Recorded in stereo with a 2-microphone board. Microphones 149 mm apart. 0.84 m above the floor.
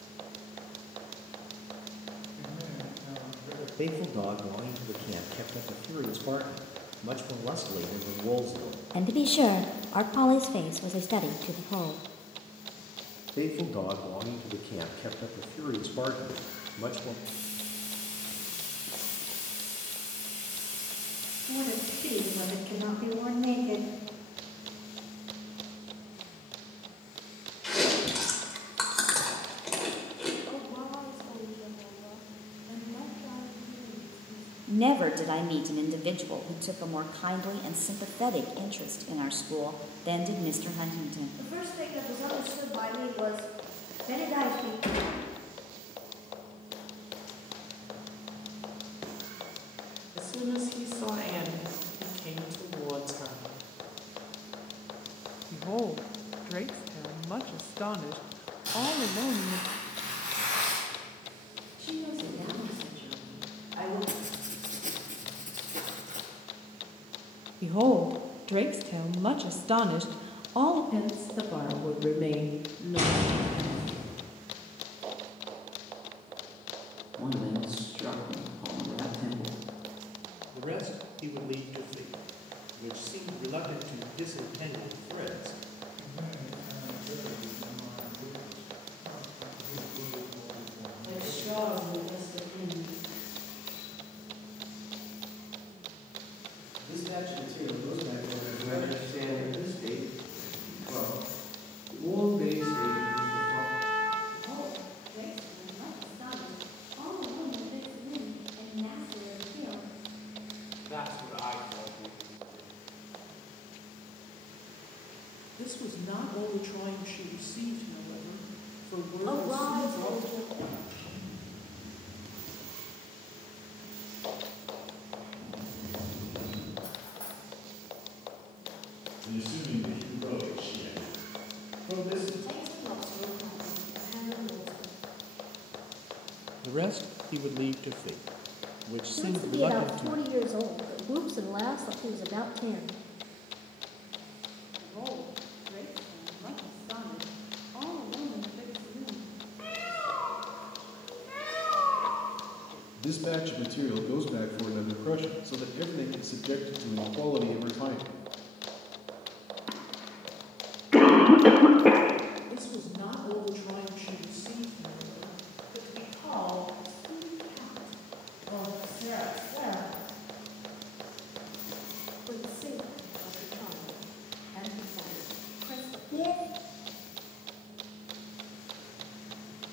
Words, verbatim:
The faithful dog belonging to the camp kept up a furious barking, much more lustily than the wolves did. And to be sure, Aunt Polly's face was a study to behold. The faithful dog belonging to the camp kept up a furious barking, much more... What a pity when it cannot be worn naked. Never did I meet an individual who took a more kindly and sympathetic interest in our school than did Mister Huntington. The first thing that was understood by me was Benedict. As soon as he saw Annie, he came towards her. Behold, Drakestail, much astonished, all alone in the... She knows it now, said Johnny. I will... Behold, Drakestail, much astonished, all hence the bar would remain no. One man struck me upon the right temple. The rest he would leave to flee, which seemed reluctant to disentangle the threads. Their straws in the dust of wind. This batch of material goes back to the understanding of this date. Well, the wall base date is the Oh, thanks. I'm much astonished. All alone with this wind and master of the field. That's what I call it. This was not all the triumph she received, however, for word was soon And assuming that you wrote it, she had. Well, this is... The rest he would leave to fate, which she seemed to be about forty to... years old, but whoops and laughs like he was about ten. Oh, great, much astonished, all alone in the fixed room. This batch of material goes back for another crushing, so that everything is subjected to an equality of refinement.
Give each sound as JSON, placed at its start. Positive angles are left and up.
{"t": 2.4, "sound": "a man speaking", "side_deg": -25, "distance_m": 3.0}
{"t": 3.8, "sound": "a man speaking", "side_deg": -50, "distance_m": 1.0}
{"t": 8.9, "sound": "a woman speaking", "side_deg": 40, "distance_m": 0.6}
{"t": 13.4, "sound": "a man speaking", "side_deg": 30, "distance_m": 1.1}
{"t": 17.2, "sound": "frying", "side_deg": 55, "distance_m": 4.0}
{"t": 21.5, "sound": "a woman speaking", "side_deg": -75, "distance_m": 2.0}
{"t": 27.6, "sound": "chewing", "side_deg": 0, "distance_m": 2.5}
{"t": 30.5, "sound": "a woman speaking", "side_deg": 25, "distance_m": 2.0}
{"t": 34.7, "sound": "a woman speaking", "side_deg": -40, "distance_m": 0.9}
{"t": 41.4, "sound": "a woman speaking", "side_deg": -60, "distance_m": 1.7}
{"t": 44.8, "sound": "a gunshot", "side_deg": 65, "distance_m": 3.0}
{"t": 50.1, "sound": "a woman speaking", "side_deg": 0, "distance_m": 3.0}
{"t": 55.5, "sound": "a woman speaking", "side_deg": 10, "distance_m": 0.6}
{"t": 58.6, "sound": "tearing paper", "side_deg": -60, "distance_m": 4.5}
{"t": 61.8, "sound": "a woman speaking", "side_deg": -75, "distance_m": 6.0}
{"t": 64.1, "sound": "writing", "side_deg": -55, "distance_m": 1.2}
{"t": 67.6, "sound": "a woman speaking", "side_deg": -40, "distance_m": 0.7}
{"t": 70.9, "sound": "a woman speaking", "side_deg": 5, "distance_m": 1.3}
{"t": 73.0, "sound": "an explosion", "side_deg": -50, "distance_m": 2.0}
{"t": 77.2, "sound": "a man speaking", "side_deg": -10, "distance_m": 1.9}
{"t": 80.5, "sound": "a man speaking", "side_deg": -55, "distance_m": 2.0}
{"t": 86.0, "sound": "a man speaking", "side_deg": -70, "distance_m": 3.5}
{"t": 91.0, "sound": "a woman speaking", "side_deg": -50, "distance_m": 5.5}
{"t": 96.8, "sound": "a man speaking", "side_deg": -40, "distance_m": 5.0}
{"t": 98.4, "sound": "a man speaking", "side_deg": -5, "distance_m": 6.0}
{"t": 102.6, "sound": "a trumpet", "side_deg": 10, "distance_m": 3.0}
{"t": 104.3, "sound": "a woman speaking", "side_deg": -45, "distance_m": 2.5}
{"t": 110.8, "sound": "a man speaking", "side_deg": 15, "distance_m": 3.5}
{"t": 115.6, "sound": "a woman speaking", "side_deg": 60, "distance_m": 1.4}
{"t": 119.3, "sound": "a woman speaking", "side_deg": -5, "distance_m": 2.0}
{"t": 120.6, "sound": "a drawer", "side_deg": -65, "distance_m": 2.5}
{"t": 126.8, "sound": "cutlery clinking", "side_deg": 35, "distance_m": 3.5}
{"t": 129.2, "sound": "a man speaking", "side_deg": -50, "distance_m": 5.5}
{"t": 132.4, "sound": "a woman speaking", "side_deg": 35, "distance_m": 4.0}
{"t": 136.6, "sound": "a man speaking", "side_deg": -40, "distance_m": 0.6}
{"t": 139.2, "sound": "a woman speaking", "side_deg": -30, "distance_m": 1.1}
{"t": 144.8, "sound": "a woman speaking", "side_deg": -10, "distance_m": 1.5}
{"t": 149.6, "sound": "a bird", "side_deg": 10, "distance_m": 1.0}
{"t": 153.0, "sound": "a man speaking", "side_deg": 40, "distance_m": 1.6}
{"t": 159.7, "sound": "a cough", "side_deg": 0, "distance_m": 1.1}
{"t": 162.5, "sound": "a woman speaking", "side_deg": 65, "distance_m": 3.0}
{"t": 165.7, "sound": "a woman speaking", "side_deg": 80, "distance_m": 4.0}
{"t": 172.3, "sound": "a woman speaking", "side_deg": 10, "distance_m": 3.0}
{"t": 176.1, "sound": "a child speaking", "side_deg": 60, "distance_m": 0.6}